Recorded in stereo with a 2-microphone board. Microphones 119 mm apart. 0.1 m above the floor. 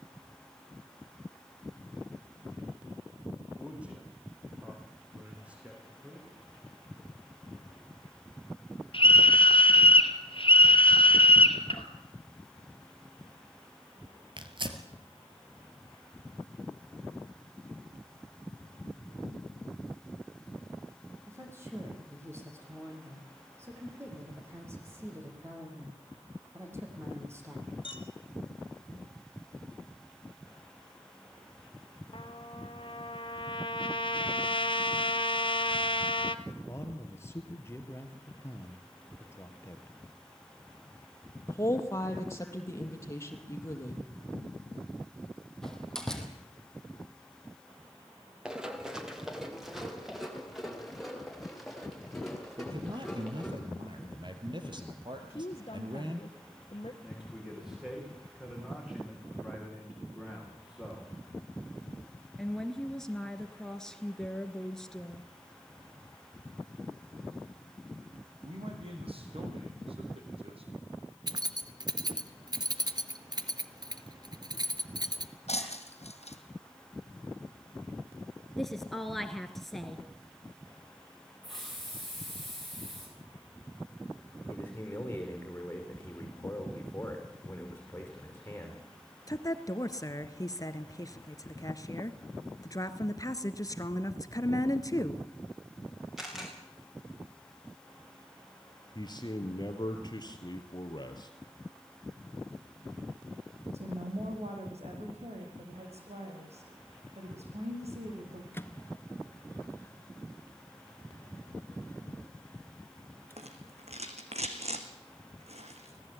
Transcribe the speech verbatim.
Hole five accepted the invitation eagerly. Could not enough admire the magnificent apartments and ran. Next we get a stake, cut a notch in it, and drive it into the ground. So. And when he was nigh the cross, he there abode still. This is all I have to say. It is humiliating to relate that he recoiled before it when it was placed in his hand. Shut that door, sir, he said impatiently to the cashier. The draft from the passage is strong enough to cut a man in two. He seemed never to sleep or rest. So no more water was ever carried for the head squires, but it was plain to see that the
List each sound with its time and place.
3.6 s a man speaking: 10° right (ahead or behind), 6.5 m
8.9 s a scream: 50° left (ahead or behind), 2.5 m
14.4 s tearing paper: 45° right (ahead or behind), 2 m
21.3 s a woman speaking: 25° right (ahead or behind), 5 m
27.8 s a clink: 50° left (ahead or behind), 2.5 m
32.1 s a trumpet: 50° left (ahead or behind), 0.9 m
36.5 s a man speaking: 25° left (ahead or behind), 2.5 m
41.5 s a woman speaking: 25° left (ahead or behind), 3 m
45.6 s a door slam: 5° left (ahead or behind), 3 m
48.5 s running footsteps: 5° right (ahead or behind), 3 m; by 53.6 s centre (ahead or behind), 10 m
52.6 s a man speaking: 45° right (ahead or behind), 3 m
55.2 s a woman speaking: 45° left (ahead or behind), 1.8 m
57.0 s a man speaking: 5° right (ahead or behind), 8.5 m
62.4 s a woman speaking: 5° left (ahead or behind), 1.5 m
68.4 s a man speaking: 55° right (ahead or behind), 5.5 m
71.3 s keys jangling: 40° right (ahead or behind), 1.2 m
75.5 s breaking glass: 70° left (ahead or behind), 2.5 m
78.6 s a woman speaking: centre (ahead or behind), 1.2 m
81.4 s a hiss: 5° left (ahead or behind), 7 m
84.5 s a man speaking: 15° left (ahead or behind), 6.5 m
89.3 s a woman speaking: 30° left (ahead or behind), 1.2 m
96.2 s a camera shutter: 5° right (ahead or behind), 8 m
99.0 s a man speaking: 40° left (ahead or behind), 1.7 m
103.7 s a woman speaking: 70° right (ahead or behind), 6 m
108.5 s a microwave: 20° left (ahead or behind), 1.0 m
113.4 s a rattle: 70° right (ahead or behind), 2 m